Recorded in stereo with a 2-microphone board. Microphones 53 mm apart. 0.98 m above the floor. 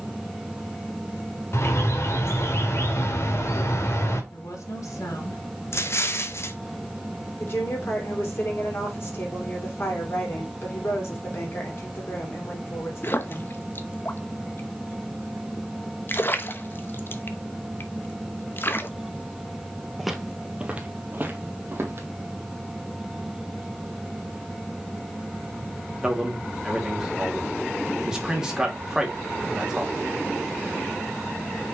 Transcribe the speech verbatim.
There was no sound. The junior partner was sitting at an office table near the fire writing, but he rose as the banker entered the room and went forward to him. Tell them everything's all. Miss Prince got frightened, that's all.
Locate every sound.
1.5 s a bird: 55° left (ahead or behind), 1.5 m
4.3 s a woman speaking: 75° left (ahead or behind), 2 m
5.7 s an explosion: 55° left (ahead or behind), 0.9 m
7.4 s a woman speaking: 45° left (ahead or behind), 3 m
13.0 s a splash: 40° left (ahead or behind), 0.8 m
20.0 s footsteps: centre (ahead or behind), 1.2 m; by 22.1 s 50° right (ahead or behind), 1.9 m
26.0 s a man speaking: 10° right (ahead or behind), 2 m